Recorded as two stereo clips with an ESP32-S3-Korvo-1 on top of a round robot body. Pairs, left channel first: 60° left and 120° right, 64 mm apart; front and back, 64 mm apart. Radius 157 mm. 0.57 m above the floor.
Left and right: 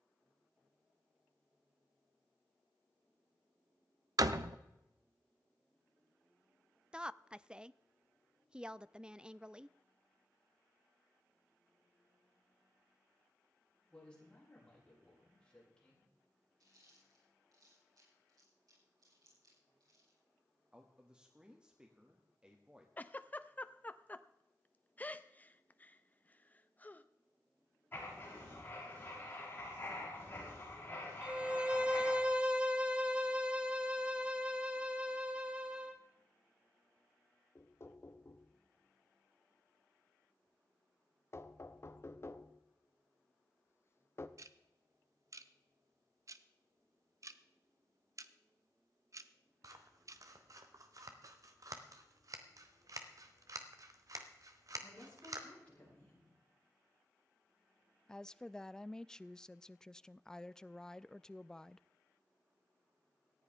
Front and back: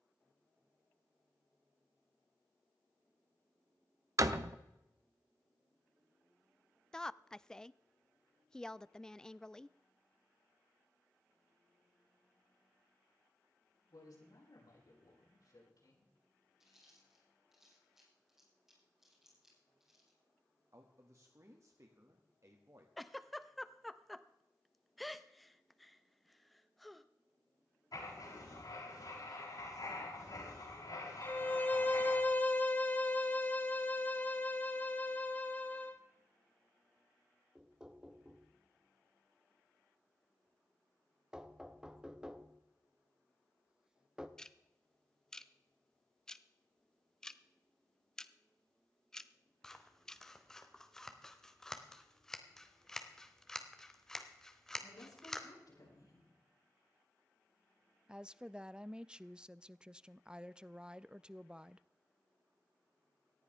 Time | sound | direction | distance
4.2 | a door slam | 145° right | 0.9 m
6.9 | a woman speaking | 65° right | 0.6 m
13.9 | a man speaking | 15° right | 7 m
16.6 | chewing | 95° right | 6 m
20.7 | a man speaking | 170° left | 1.7 m
23.0 | a giggle | 90° left | 1.0 m
27.9 | writing | 5° left | 7.5 m
31.2 | a violin | 50° right | 1.5 m
37.5 | knocking | 105° left | 1.0 m
44.4 | ticking | 80° right | 0.6 m
49.6 | scissors | 80° right | 1.1 m
54.8 | a woman speaking | 10° right | 8.5 m
58.1 | a woman speaking | 125° left | 0.6 m